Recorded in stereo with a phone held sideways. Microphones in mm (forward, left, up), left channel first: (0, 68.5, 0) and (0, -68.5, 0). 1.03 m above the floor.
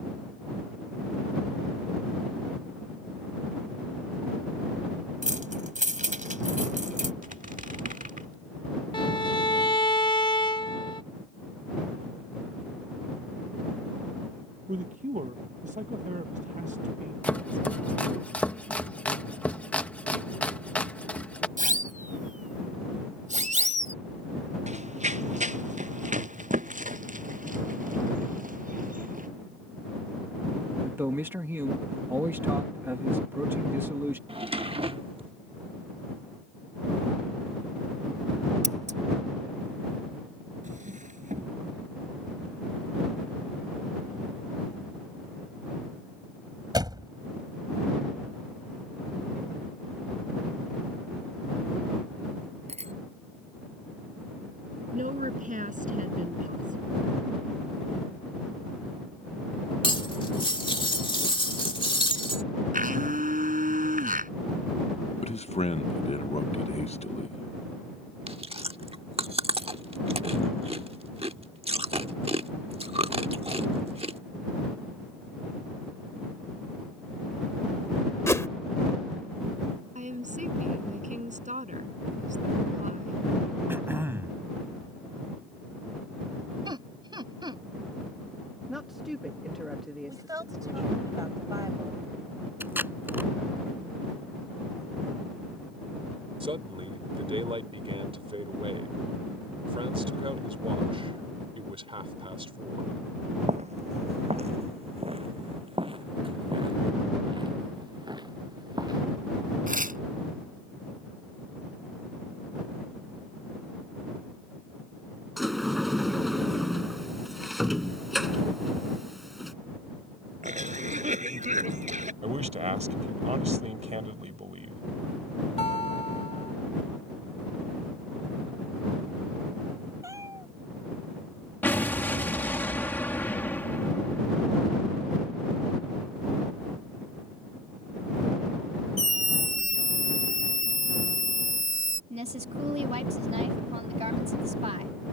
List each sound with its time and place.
5.2 s keys jangling: 70° right (ahead or behind)
7.2 s a squeak: 75° right (ahead or behind)
8.9 s a violin: 35° left (ahead or behind)
14.7 s a man speaking: 65° right (ahead or behind)
17.2 s chopping: 10° left (ahead or behind)
21.6 s a siren: 75° right (ahead or behind); by 23.9 s 60° right (ahead or behind)
24.7 s running footsteps: 60° right (ahead or behind); by 29.3 s 85° right
30.8 s a man speaking: 15° right (ahead or behind)
34.3 s a drawer: 45° right (ahead or behind)
38.6 s scissors: 60° right (ahead or behind)
40.6 s a drawer: 65° right (ahead or behind)
46.7 s a door slam: 30° right (ahead or behind)
52.7 s a bicycle bell: 55° right (ahead or behind)
54.9 s a woman speaking: 70° right (ahead or behind)
59.8 s cutlery clinking: 40° left (ahead or behind)
62.7 s a blender: 80° right
65.2 s a man speaking: 50° left (ahead or behind)
68.3 s chewing: 45° right (ahead or behind)
78.3 s a whoosh: 20° left (ahead or behind)
80.0 s a woman speaking: 65° right (ahead or behind)
83.7 s throat clearing: 15° right (ahead or behind)
86.7 s laughter: 35° right (ahead or behind)
88.7 s a woman speaking: centre (ahead or behind)
90.1 s a woman speaking: 25° right (ahead or behind)
92.6 s tape being pulled: 15° right (ahead or behind)
96.4 s a man speaking: 45° right (ahead or behind)
103.4 s footsteps: 55° right (ahead or behind); by 109.6 s 30° right (ahead or behind)
109.7 s tearing paper: 85° right
115.4 s a sliding door: centre (ahead or behind)
120.4 s a cough: 65° right (ahead or behind)
122.2 s a man speaking: 55° right (ahead or behind)
125.6 s a guitar: 45° left (ahead or behind)
130.0 s a cat meowing: 25° right (ahead or behind)
131.6 s an explosion: 15° left (ahead or behind)
139.0 s a scream: 65° left (ahead or behind)
142.1 s a woman speaking: 50° right (ahead or behind)